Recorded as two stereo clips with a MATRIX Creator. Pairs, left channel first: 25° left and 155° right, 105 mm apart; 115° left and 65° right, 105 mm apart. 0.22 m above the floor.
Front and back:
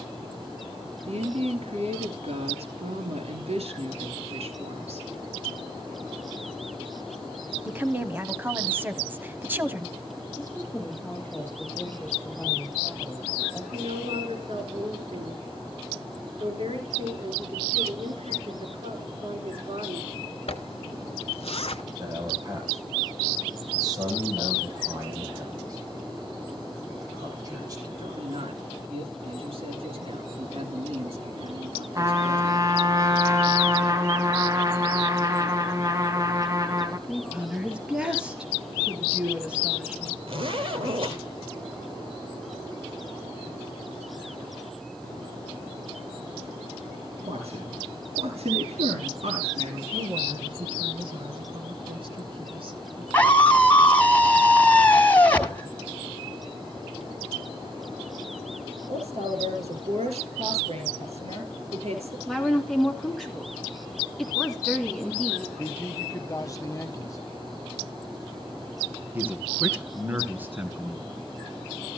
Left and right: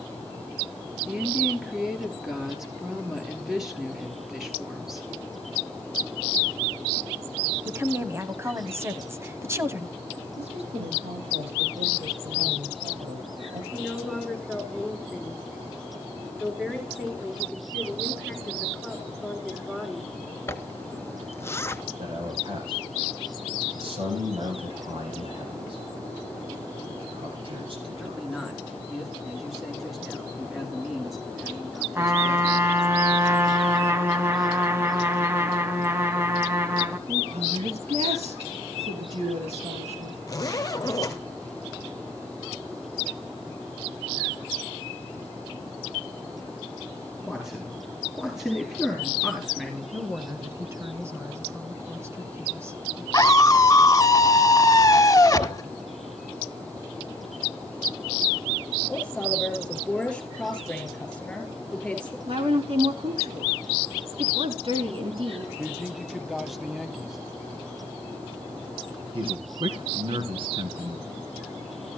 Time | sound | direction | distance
1.1 | a woman speaking | 155° right | 3.5 m
7.7 | a woman speaking | 105° right | 1.0 m
10.4 | a woman speaking | 50° right | 8 m
13.7 | a woman speaking | 150° right | 4 m
20.5 | a zipper | 45° left | 0.8 m
22.0 | a man speaking | 100° right | 9 m
28.0 | a man speaking | 155° right | 2.5 m
31.9 | a trumpet | 120° right | 1.7 m
37.1 | a woman speaking | 75° right | 4 m
40.3 | a zipper | 170° left | 1.7 m
47.3 | a man speaking | 155° right | 3 m
49.9 | a woman speaking | 130° right | 2.5 m
53.1 | a scream | 85° left | 1.8 m
58.9 | a woman speaking | 165° right | 5 m
62.3 | a woman speaking | 65° right | 3 m
65.6 | a man speaking | 20° left | 1.3 m
69.1 | a man speaking | 90° right | 2.0 m